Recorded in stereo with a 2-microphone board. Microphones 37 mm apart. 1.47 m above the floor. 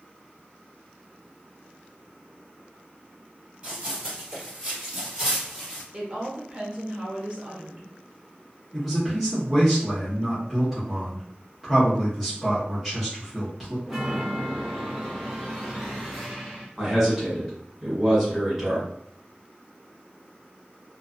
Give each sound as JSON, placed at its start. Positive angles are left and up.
{"t": 3.6, "sound": "running footsteps", "side_deg": -20, "distance_m": 1.5}
{"t": 5.9, "sound": "a woman speaking", "side_deg": -30, "distance_m": 1.1}
{"t": 8.7, "sound": "a man speaking", "side_deg": -5, "distance_m": 0.8}
{"t": 13.9, "sound": "a chime", "side_deg": -5, "distance_m": 0.8}
{"t": 16.8, "sound": "a man speaking", "side_deg": -5, "distance_m": 1.6}